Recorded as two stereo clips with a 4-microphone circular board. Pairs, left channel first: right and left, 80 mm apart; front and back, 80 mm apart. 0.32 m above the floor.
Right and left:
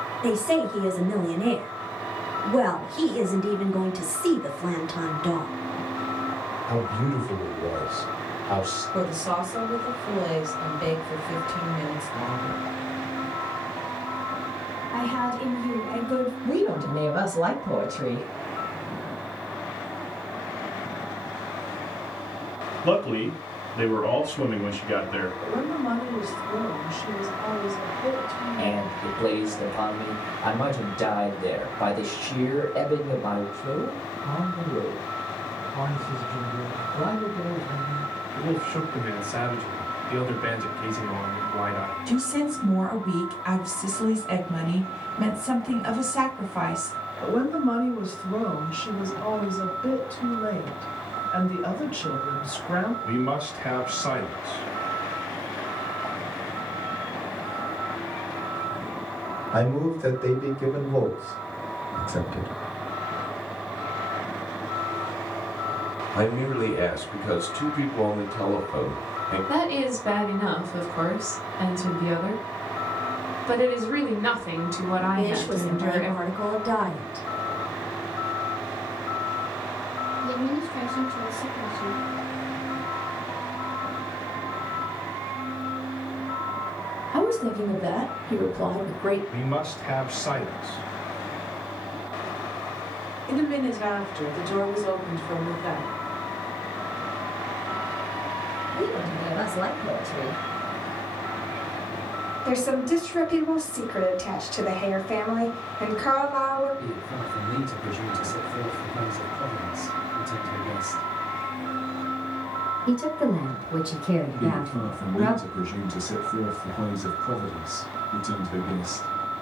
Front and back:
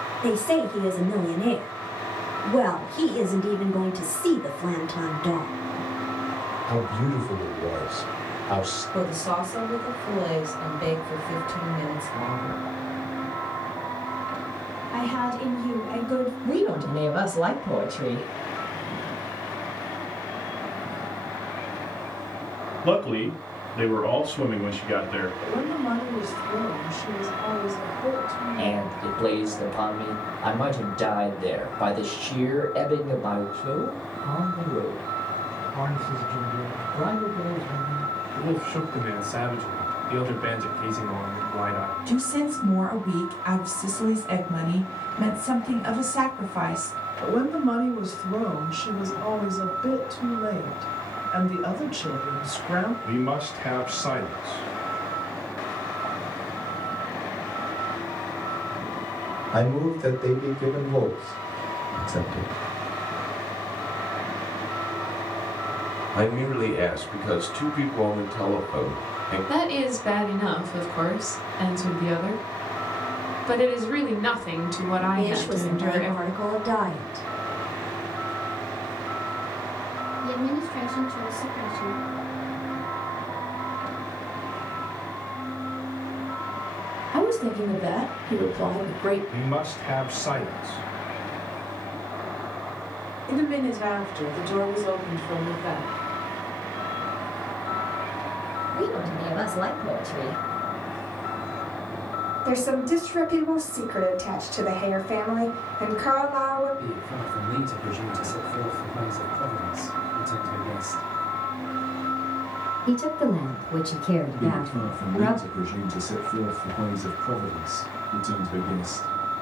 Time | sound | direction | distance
0.2 | a woman speaking | 20° left | 0.9 m
6.7 | a man speaking | 115° left | 1.5 m
8.9 | a woman speaking | 155° left | 1.2 m
14.9 | a woman speaking | 60° right | 0.9 m
16.4 | a woman speaking | 100° left | 1.8 m
22.8 | a man speaking | 70° right | 1.3 m
25.4 | a woman speaking | 20° left | 1.4 m
28.6 | a man speaking | 75° right | 1.5 m
33.5 | a man speaking | 80° right | 1.8 m
38.4 | a man speaking | 140° left | 1.0 m
42.1 | a woman speaking | 170° left | 0.9 m
47.2 | a woman speaking | 90° right | 0.9 m
53.0 | a man speaking | 135° left | 1.0 m
59.5 | a man speaking | 105° left | 1.3 m
66.2 | a man speaking | 75° right | 1.2 m
69.5 | a woman speaking | 95° left | 1.1 m
75.2 | a woman speaking | 135° left | 1.4 m
80.2 | a woman speaking | 85° left | 1.0 m
87.1 | a woman speaking | 130° left | 1.6 m
89.3 | a man speaking | 30° right | 1.0 m
93.3 | a woman speaking | 160° right | 1.3 m
98.7 | a woman speaking | 80° right | 1.8 m
102.5 | a woman speaking | 160° right | 1.0 m
106.8 | a man speaking | 15° left | 1.5 m
112.9 | a woman speaking | 45° left | 0.9 m
114.4 | a man speaking | 165° right | 1.8 m